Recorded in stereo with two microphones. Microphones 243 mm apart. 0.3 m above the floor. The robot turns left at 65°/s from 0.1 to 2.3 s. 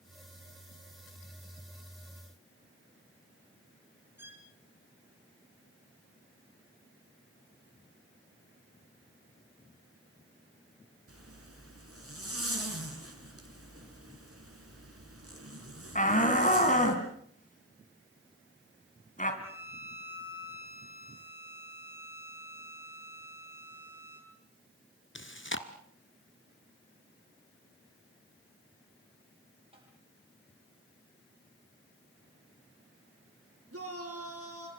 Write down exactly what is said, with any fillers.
Go!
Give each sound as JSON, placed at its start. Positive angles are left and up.
{"t": 4.2, "sound": "a violin", "side_deg": -75, "distance_m": 4.0}
{"t": 11.1, "sound": "a zipper", "side_deg": -65, "distance_m": 4.5}
{"t": 15.9, "sound": "a shout", "side_deg": 30, "distance_m": 3.0}
{"t": 19.4, "sound": "a violin", "side_deg": -10, "distance_m": 5.0}
{"t": 25.1, "sound": "chewing", "side_deg": 50, "distance_m": 1.4}
{"t": 29.7, "sound": "tapping", "side_deg": -20, "distance_m": 9.0}
{"t": 33.7, "sound": "a shout", "side_deg": -60, "distance_m": 5.5}